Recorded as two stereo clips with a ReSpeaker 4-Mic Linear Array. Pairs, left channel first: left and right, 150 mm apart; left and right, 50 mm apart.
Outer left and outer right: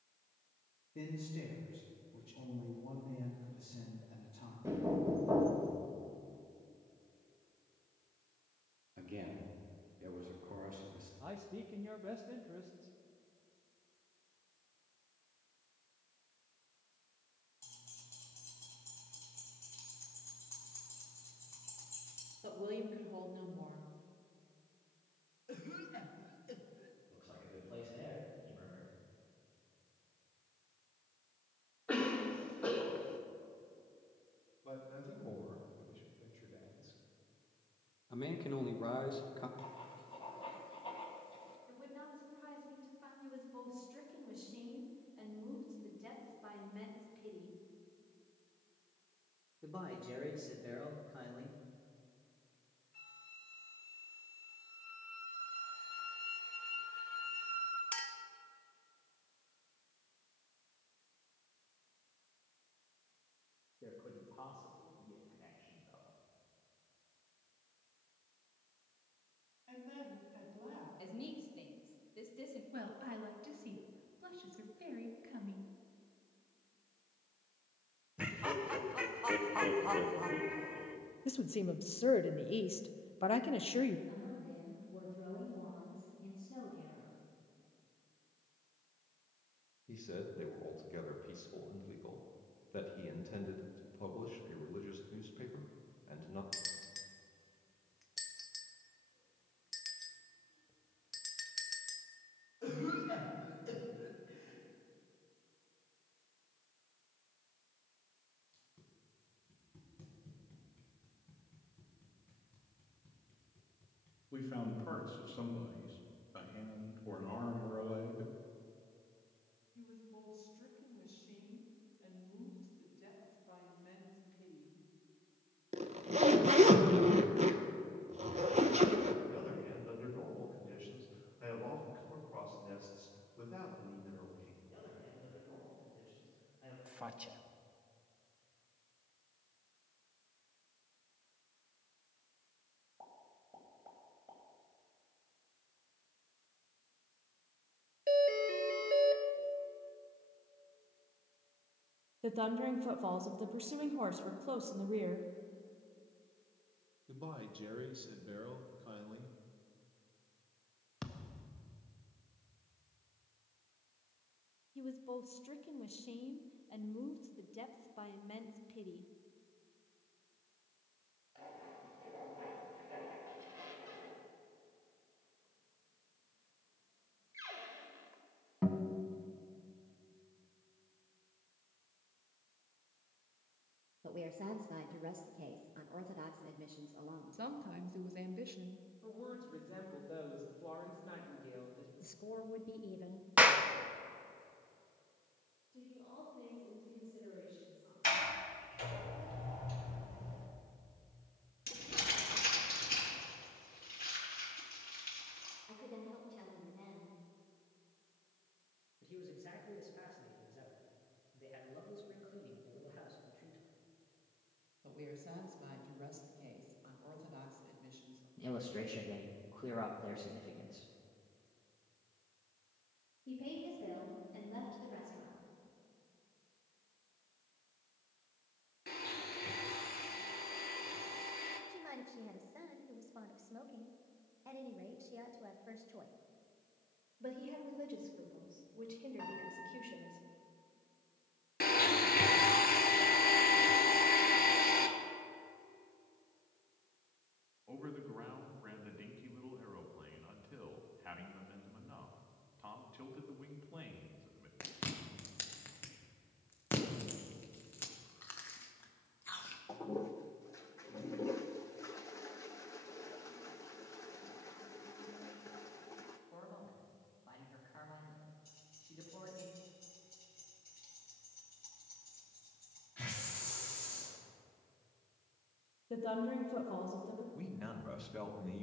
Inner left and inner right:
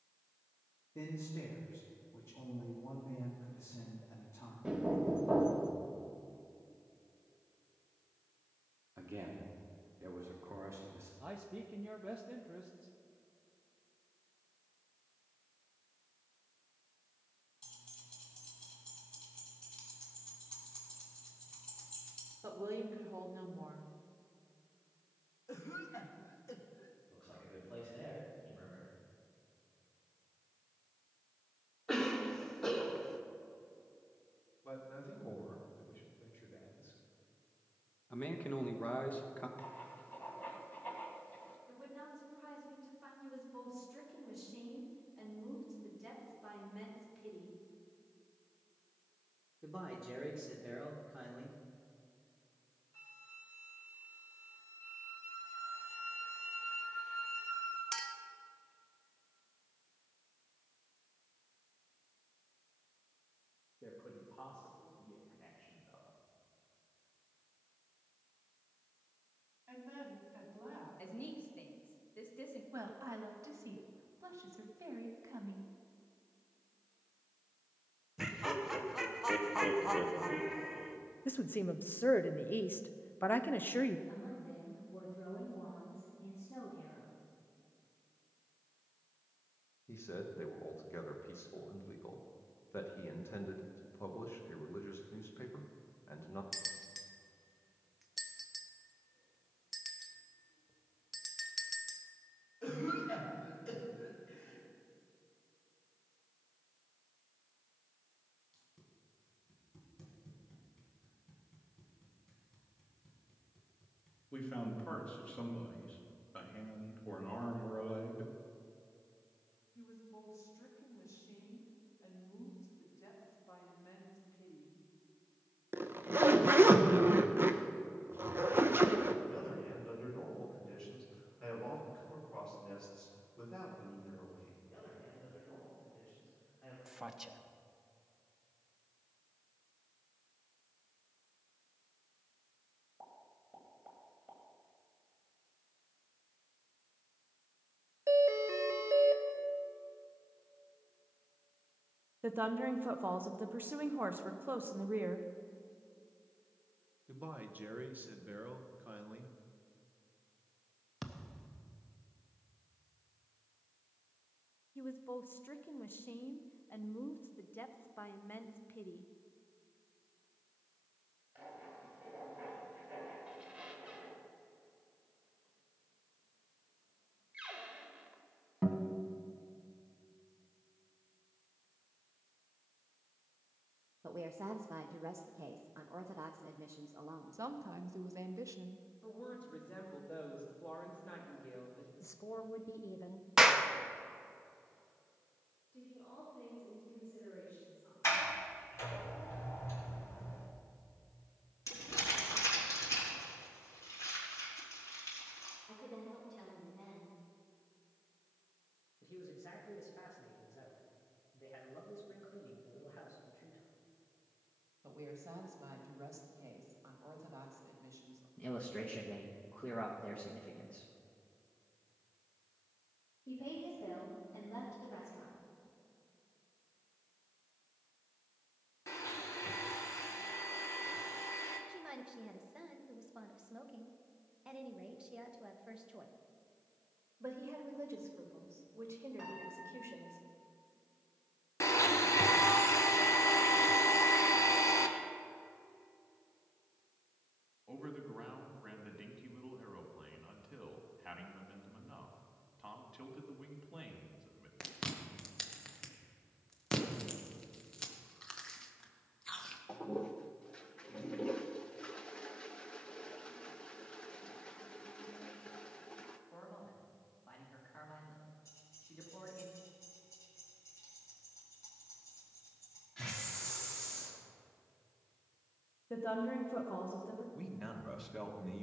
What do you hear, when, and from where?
0.9 s a man speaking: 75° left (ahead or behind), 2 m
4.6 s knocking: 15° right (ahead or behind), 1.0 m
9.0 s a man speaking: 60° right (ahead or behind), 1.2 m
11.2 s a man speaking: 15° right (ahead or behind), 0.7 m
17.6 s keys jangling: 15° left (ahead or behind), 2.5 m
22.4 s a woman speaking: 60° right (ahead or behind), 1.5 m
25.5 s a cough: 75° left (ahead or behind), 1.4 m
27.1 s a man speaking: 15° left (ahead or behind), 3 m
31.9 s a cough: 10° left (ahead or behind), 1.5 m
34.6 s a man speaking: 45° left (ahead or behind), 3 m
38.1 s a man speaking: 30° left (ahead or behind), 1.2 m
39.6 s writing: 35° left (ahead or behind), 1.6 m
41.7 s a woman speaking: 10° right (ahead or behind), 4.5 m
43.2 s a woman speaking: 5° right (ahead or behind), 3.5 m
49.6 s a man speaking: 5° right (ahead or behind), 1.3 m
52.9 s a flute: 85° left, 4.5 m
57.9 s a clink: 10° left (ahead or behind), 0.8 m
63.8 s a man speaking: 20° left (ahead or behind), 1.7 m
69.7 s a woman speaking: 45° right (ahead or behind), 3.5 m
71.0 s a woman speaking: 35° left (ahead or behind), 1.6 m
72.7 s a woman speaking: 80° right, 1.4 m
78.2 s laughter: 10° right (ahead or behind), 1.0 m
81.2 s a woman speaking: 40° left (ahead or behind), 0.6 m
84.1 s a woman speaking: 65° left (ahead or behind), 1.9 m
89.9 s a man speaking: 55° left (ahead or behind), 1.3 m
96.5 s a bell: centre (ahead or behind), 1.0 m
102.6 s a cough: 20° left (ahead or behind), 4 m
108.5 s tape being pulled: 10° left (ahead or behind), 3.5 m
114.3 s a man speaking: 25° left (ahead or behind), 2.0 m
119.8 s a woman speaking: 85° left, 2.5 m
125.7 s a zipper: 45° right (ahead or behind), 0.6 m
129.2 s a man speaking: 10° left (ahead or behind), 5 m
134.7 s a man speaking: 20° left (ahead or behind), 3.5 m
136.8 s a man speaking: 10° right (ahead or behind), 0.9 m
143.0 s a pop: 20° right (ahead or behind), 2 m
148.1 s a doorbell: 65° right (ahead or behind), 0.8 m
152.2 s a woman speaking: 40° right (ahead or behind), 0.8 m
157.1 s a man speaking: 35° right (ahead or behind), 0.9 m
161.0 s a thud: 5° left (ahead or behind), 0.7 m
164.8 s a woman speaking: 40° left (ahead or behind), 0.6 m
171.3 s writing: 30° right (ahead or behind), 5 m
173.3 s a squeak: 20° right (ahead or behind), 1.1 m
178.6 s a guitar: centre (ahead or behind), 1.5 m
184.0 s a woman speaking: 65° right (ahead or behind), 0.6 m
187.3 s a woman speaking: 80° right, 0.7 m
189.0 s a woman speaking: 30° left (ahead or behind), 2.5 m
192.0 s a woman speaking: 70° left (ahead or behind), 0.8 m
193.4 s a clap: 10° right (ahead or behind), 0.8 m
195.7 s a woman speaking: 35° left (ahead or behind), 3 m
198.0 s a sliding door: 65° left (ahead or behind), 3 m
201.7 s crumpling: 75° left (ahead or behind), 5 m
205.7 s a woman speaking: 5° left (ahead or behind), 2 m
209.0 s a man speaking: 80° left, 2 m
214.8 s a woman speaking: 75° right (ahead or behind), 1.4 m
218.4 s a man speaking: 20° left (ahead or behind), 1.1 m
223.3 s a woman speaking: 80° left, 3.5 m
228.9 s a blender: 75° left (ahead or behind), 1.3 m
231.7 s a woman speaking: 20° right (ahead or behind), 1.2 m
237.2 s a woman speaking: 60° right (ahead or behind), 1.8 m
239.2 s a piano: 15° right (ahead or behind), 3.5 m
241.6 s a blender: 70° left (ahead or behind), 0.8 m
247.7 s a man speaking: 10° right (ahead or behind), 1.6 m
254.6 s chewing: 15° left (ahead or behind), 1.0 m
259.7 s a toilet flushing: 20° left (ahead or behind), 0.6 m
266.3 s a man speaking: 25° left (ahead or behind), 2 m
268.4 s keys jangling: 85° left, 4 m
273.0 s a hiss: 10° left (ahead or behind), 2.5 m
275.9 s a woman speaking: 40° left (ahead or behind), 1.0 m
277.4 s a man speaking: centre (ahead or behind), 1.2 m